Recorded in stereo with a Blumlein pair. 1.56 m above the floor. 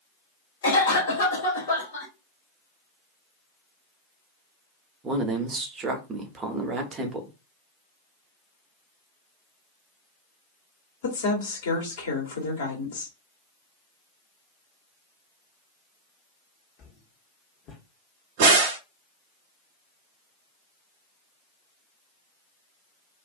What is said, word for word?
One of them struck me upon the right temple. But Zeb scarce cared for their guidance.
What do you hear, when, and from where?
0.6 s a cough: 60° left, 1.4 m
5.0 s a man speaking: 25° right, 0.8 m
11.0 s a woman speaking: 60° left, 1.3 m
16.8 s a whoosh: 40° left, 1.0 m
18.4 s a crack: 50° right, 0.8 m